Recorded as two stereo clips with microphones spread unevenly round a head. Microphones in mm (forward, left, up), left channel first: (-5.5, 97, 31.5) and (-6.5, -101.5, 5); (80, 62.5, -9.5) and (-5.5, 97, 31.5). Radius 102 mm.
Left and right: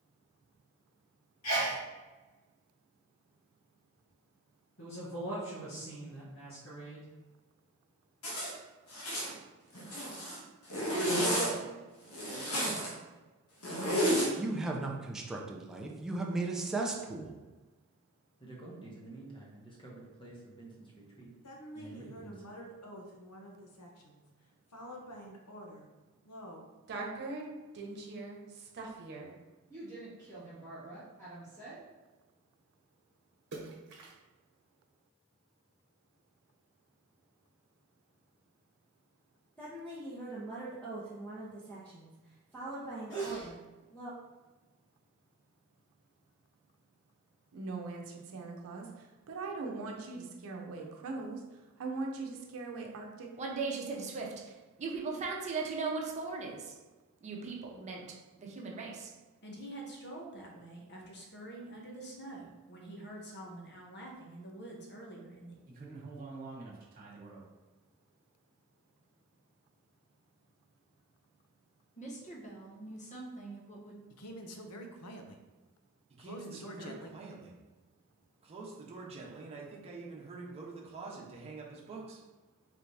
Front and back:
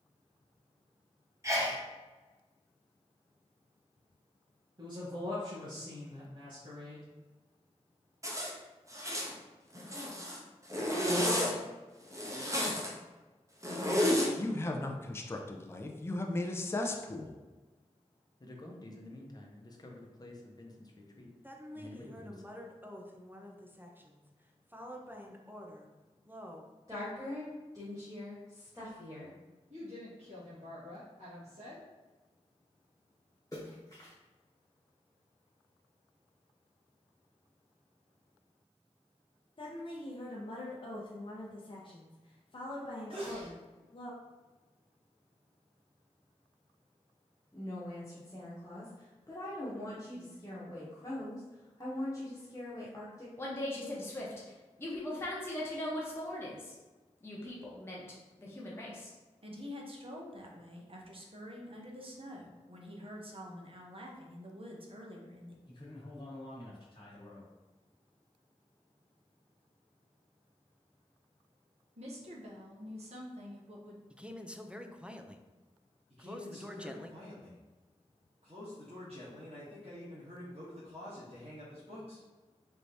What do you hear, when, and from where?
1.4 s a sneeze: 95° left, 2.0 m
4.8 s a man speaking: 115° left, 1.1 m
8.2 s a zipper: 105° left, 1.0 m
14.4 s a man speaking: 10° right, 0.5 m
18.4 s a man speaking: 20° left, 0.9 m
21.4 s a woman speaking: 80° left, 0.8 m
26.9 s a woman speaking: 130° right, 1.0 m
29.7 s a woman speaking: 170° left, 1.6 m
33.5 s a splash: 105° right, 1.1 m
39.6 s a woman speaking: 5° left, 0.8 m
43.1 s a sneeze: 130° left, 2.0 m
47.5 s a woman speaking: 85° right, 0.7 m
53.4 s a woman speaking: 55° right, 0.8 m
59.4 s a woman speaking: 125° left, 0.9 m
65.7 s a man speaking: 50° right, 1.3 m
72.0 s a woman speaking: 150° left, 0.9 m
74.1 s a man speaking: 75° left, 0.6 m
76.1 s a man speaking: 155° right, 1.0 m